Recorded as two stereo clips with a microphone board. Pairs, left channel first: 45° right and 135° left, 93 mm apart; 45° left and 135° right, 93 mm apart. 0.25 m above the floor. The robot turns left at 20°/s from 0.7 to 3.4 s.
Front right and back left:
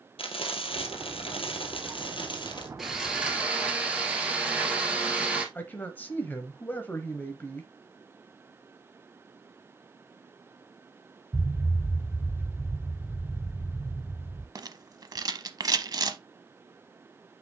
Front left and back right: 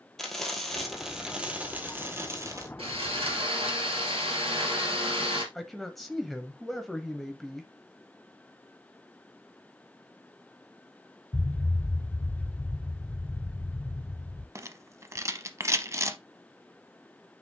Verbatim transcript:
I cannot see him, whoever he may be.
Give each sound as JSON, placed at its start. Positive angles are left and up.
{"t": 0.2, "sound": "frying", "azimuth_deg": -40, "distance_m": 1.5}
{"t": 2.8, "sound": "sawing", "azimuth_deg": -135, "distance_m": 2.0}
{"t": 5.5, "sound": "a man speaking", "azimuth_deg": -40, "distance_m": 1.0}
{"t": 11.3, "sound": "an explosion", "azimuth_deg": 25, "distance_m": 0.6}
{"t": 14.6, "sound": "a rattle", "azimuth_deg": 175, "distance_m": 0.7}